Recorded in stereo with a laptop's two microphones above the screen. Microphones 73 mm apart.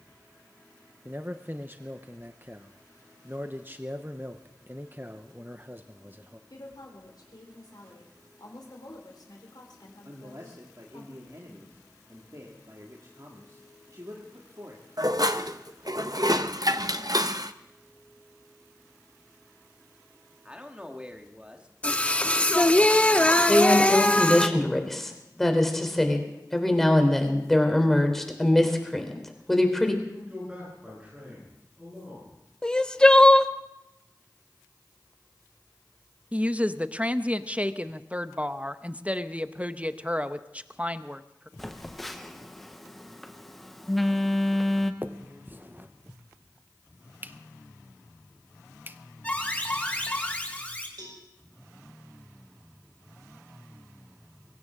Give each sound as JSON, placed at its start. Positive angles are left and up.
{"t": 1.1, "sound": "a man speaking", "side_deg": -30, "distance_m": 0.7}
{"t": 6.5, "sound": "a woman speaking", "side_deg": 75, "distance_m": 4.0}
{"t": 10.1, "sound": "a man speaking", "side_deg": -55, "distance_m": 2.0}
{"t": 15.0, "sound": "dishes clattering", "side_deg": -60, "distance_m": 0.6}
{"t": 20.4, "sound": "a man speaking", "side_deg": -15, "distance_m": 1.4}
{"t": 21.8, "sound": "singing", "side_deg": 15, "distance_m": 0.6}
{"t": 23.5, "sound": "a woman speaking", "side_deg": 5, "distance_m": 3.0}
{"t": 30.0, "sound": "a man speaking", "side_deg": -20, "distance_m": 10.0}
{"t": 32.6, "sound": "crying", "side_deg": 10, "distance_m": 0.6}
{"t": 36.3, "sound": "a woman speaking", "side_deg": -20, "distance_m": 0.7}
{"t": 41.6, "sound": "a phone buzzing", "side_deg": 0, "distance_m": 0.8}
{"t": 45.0, "sound": "a finger snap", "side_deg": -25, "distance_m": 0.7}
{"t": 49.2, "sound": "an alarm", "side_deg": 20, "distance_m": 3.0}
{"t": 51.0, "sound": "a cowbell", "side_deg": -80, "distance_m": 5.5}